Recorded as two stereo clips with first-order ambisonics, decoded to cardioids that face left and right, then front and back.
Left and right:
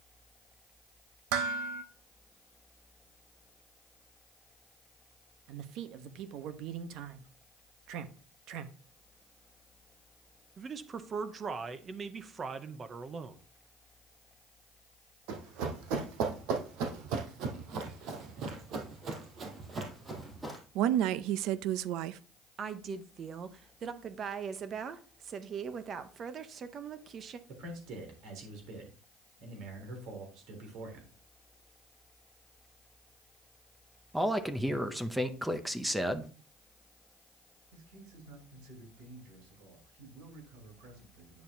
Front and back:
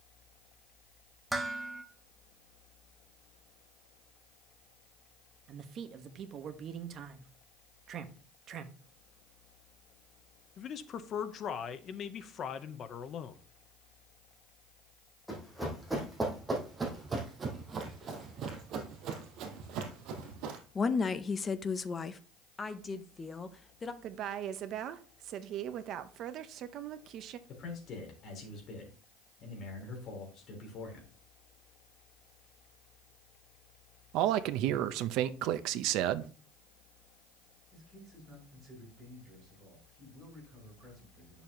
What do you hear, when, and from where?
1.3 s dishes clattering: 90° right, 1.1 m
5.5 s a man speaking: 125° right, 1.0 m
10.6 s a man speaking: 35° right, 0.7 m
15.3 s running footsteps: 90° right, 3.5 m; by 20.6 s 170° right, 2.5 m
20.8 s a woman speaking: 70° right, 0.5 m
22.6 s a woman speaking: 60° right, 0.8 m
24.0 s a woman speaking: 145° right, 0.8 m
27.5 s a man speaking: 55° right, 3.5 m
34.1 s a man speaking: 175° right, 0.7 m
37.7 s a man speaking: 115° right, 7 m